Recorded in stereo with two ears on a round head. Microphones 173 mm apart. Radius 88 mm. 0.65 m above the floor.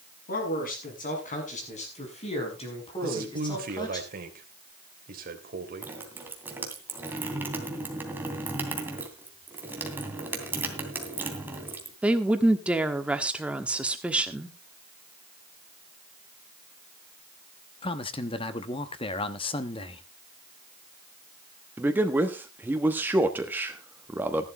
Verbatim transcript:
Or worse than self-consciousness through fear of doing poorly. This is Bluefield, I think, he said coldly. They wouldn't dare arrest her on suspicion. Promised him that I would walk there on a Sunday. To begin with, he was shortish, rather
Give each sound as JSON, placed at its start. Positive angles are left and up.
{"t": 0.3, "sound": "a man speaking", "side_deg": 50, "distance_m": 7.0}
{"t": 3.0, "sound": "a man speaking", "side_deg": -50, "distance_m": 3.0}
{"t": 5.8, "sound": "dripping", "side_deg": -10, "distance_m": 3.0}
{"t": 12.0, "sound": "a woman speaking", "side_deg": -5, "distance_m": 1.4}
{"t": 17.8, "sound": "a man speaking", "side_deg": 25, "distance_m": 1.0}
{"t": 21.8, "sound": "a man speaking", "side_deg": -10, "distance_m": 1.0}